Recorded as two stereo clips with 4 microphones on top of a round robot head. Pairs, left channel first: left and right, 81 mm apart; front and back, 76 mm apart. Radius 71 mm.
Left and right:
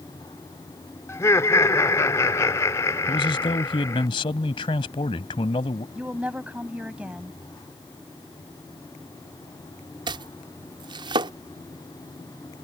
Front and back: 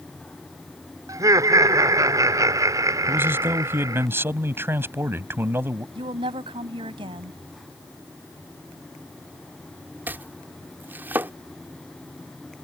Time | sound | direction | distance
1.1 | laughter | 145° left | ?
3.1 | a man speaking | 120° left | ?
6.0 | a woman speaking | 170° right | ?
10.1 | chopping | 110° right | ?